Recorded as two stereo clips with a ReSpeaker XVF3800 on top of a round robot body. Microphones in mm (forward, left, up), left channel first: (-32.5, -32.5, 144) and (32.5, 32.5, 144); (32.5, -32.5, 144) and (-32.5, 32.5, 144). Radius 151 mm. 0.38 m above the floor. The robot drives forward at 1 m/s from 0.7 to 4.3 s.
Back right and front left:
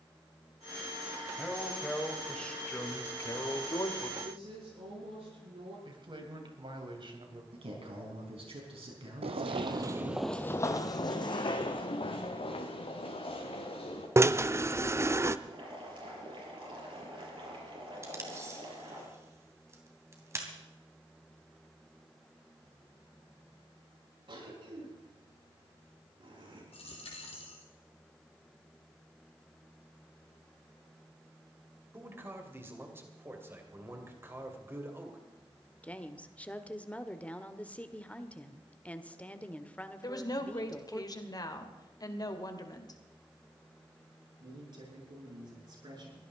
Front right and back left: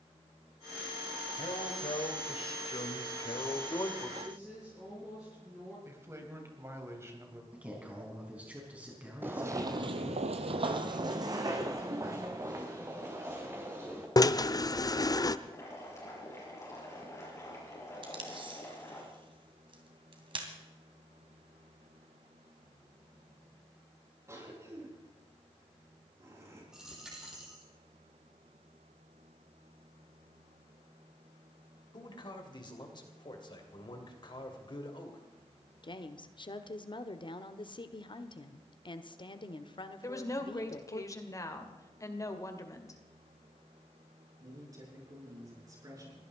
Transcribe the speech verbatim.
Carol, carol, Christians, carol joyful. This is almost not a flagrant violation of the rules. Can't call him on his trip to sit down. Who would carve these lumps of quartzite when one could carve good oak? James shoved his mother down on the seat behind him, and standing in front of there her... There was no great occasion now, and no wonderment. Many technical means of expression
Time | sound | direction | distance
1.4 | a man speaking | 40° right | 3.5 m
4.2 | a woman speaking | 50° left | 8.5 m
5.8 | a man speaking | 75° left | 3.5 m
7.5 | a man speaking | 60° left | 4.5 m
9.2 | footsteps | 65° left | 1.2 m
14.2 | a drill | 10° right | 0.7 m
15.5 | boiling | 15° left | 6 m
18.0 | tape being pulled | 105° left | 2.5 m
24.3 | a cough | 75° left | 8 m
26.7 | a dropped coin | 140° right | 3.5 m
31.9 | a man speaking | 20° right | 3 m
35.8 | a woman speaking | 60° right | 1.4 m
40.0 | a woman speaking | 95° right | 2.5 m
44.4 | a man speaking | 80° left | 8 m